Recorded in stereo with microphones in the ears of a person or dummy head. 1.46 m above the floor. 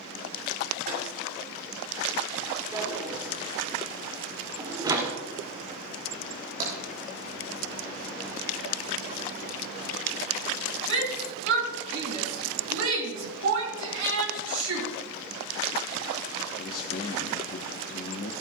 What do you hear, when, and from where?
0.9 s boiling: 45° right (ahead or behind), 6 m
2.7 s a drawer: 20° right (ahead or behind), 3 m
6.6 s tapping: 40° right (ahead or behind), 3.5 m
10.9 s a shout: 60° right (ahead or behind), 4 m
16.6 s a man speaking: 45° left (ahead or behind), 0.9 m